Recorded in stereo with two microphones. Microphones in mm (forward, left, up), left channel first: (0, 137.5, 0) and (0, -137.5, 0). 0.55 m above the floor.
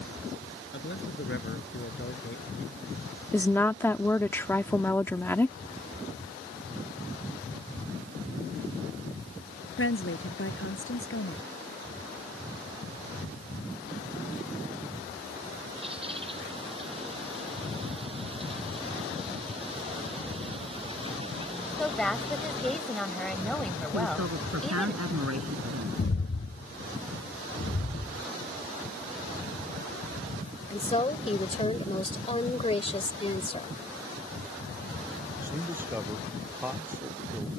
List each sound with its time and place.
0.7 s a man speaking: 45° left (ahead or behind)
3.3 s a woman speaking: 10° left (ahead or behind)
9.8 s a woman speaking: 50° left (ahead or behind)
15.8 s a bird: 20° right (ahead or behind)
21.8 s a woman speaking: 5° left (ahead or behind)
23.9 s a woman speaking: 65° right (ahead or behind)
26.0 s footsteps: 45° left (ahead or behind); by 28.2 s 30° left (ahead or behind)
30.7 s a woman speaking: 20° left (ahead or behind)
35.4 s a man speaking: 5° right (ahead or behind)